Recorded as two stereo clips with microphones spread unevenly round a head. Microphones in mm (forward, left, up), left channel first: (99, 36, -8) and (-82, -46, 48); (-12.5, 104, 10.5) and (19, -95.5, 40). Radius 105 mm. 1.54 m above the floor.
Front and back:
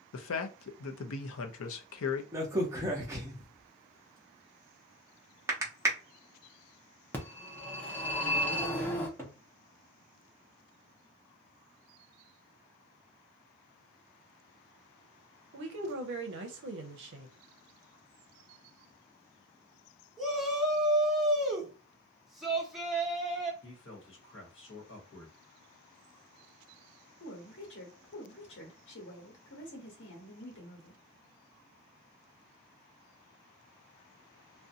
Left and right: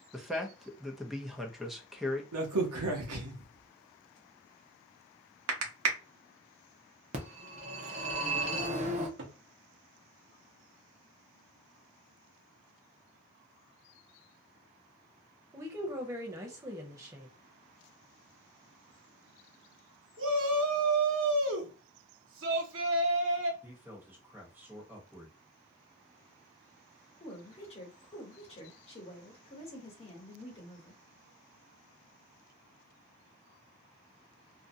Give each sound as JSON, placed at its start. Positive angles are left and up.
{"t": 0.1, "sound": "a man speaking", "azimuth_deg": 5, "distance_m": 0.5}
{"t": 2.3, "sound": "a crack", "azimuth_deg": -80, "distance_m": 0.8}
{"t": 7.1, "sound": "a phone ringing", "azimuth_deg": -70, "distance_m": 0.6}
{"t": 9.2, "sound": "a cupboard door", "azimuth_deg": -50, "distance_m": 0.8}
{"t": 15.5, "sound": "a woman speaking", "azimuth_deg": -150, "distance_m": 0.5}
{"t": 20.2, "sound": "a shout", "azimuth_deg": -75, "distance_m": 0.8}
{"t": 23.6, "sound": "a man speaking", "azimuth_deg": 0, "distance_m": 1.1}
{"t": 27.2, "sound": "a woman speaking", "azimuth_deg": 40, "distance_m": 1.2}